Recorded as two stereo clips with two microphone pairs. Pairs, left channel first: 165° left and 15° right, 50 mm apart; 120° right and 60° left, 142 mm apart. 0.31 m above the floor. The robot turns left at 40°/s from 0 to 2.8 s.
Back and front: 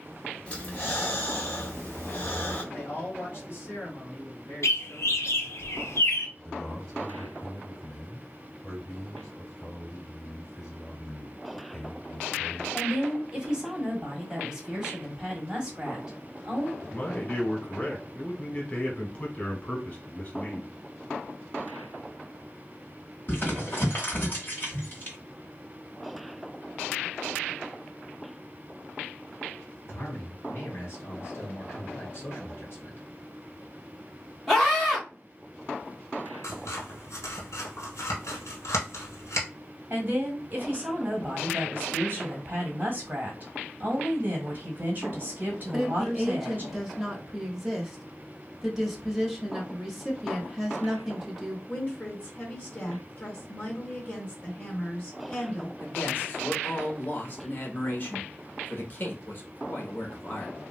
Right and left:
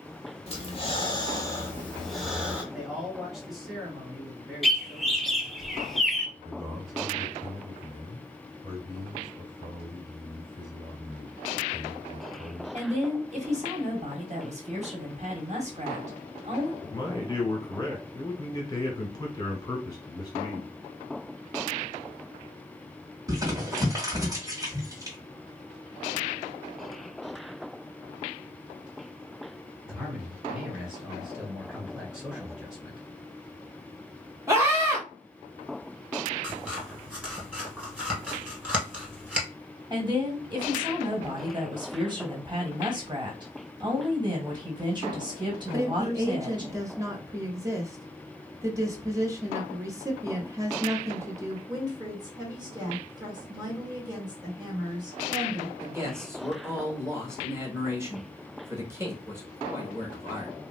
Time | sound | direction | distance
0.5 | breathing | 140° right | 0.9 m
2.7 | a man speaking | 150° left | 1.4 m
4.6 | a bird | 155° left | 0.6 m
6.4 | a man speaking | 100° left | 1.9 m
12.7 | a woman speaking | 55° left | 1.3 m
16.8 | a man speaking | 160° right | 1.0 m
23.3 | crumpling | 120° left | 1.4 m
29.9 | a man speaking | 145° left | 1.7 m
34.5 | a scream | 75° left | 1.4 m
36.4 | scissors | 145° left | 1.5 m
39.9 | a woman speaking | 15° left | 1.4 m
45.7 | a woman speaking | 70° left | 0.9 m
51.7 | a woman speaking | 115° left | 1.7 m
55.8 | a man speaking | 125° left | 1.2 m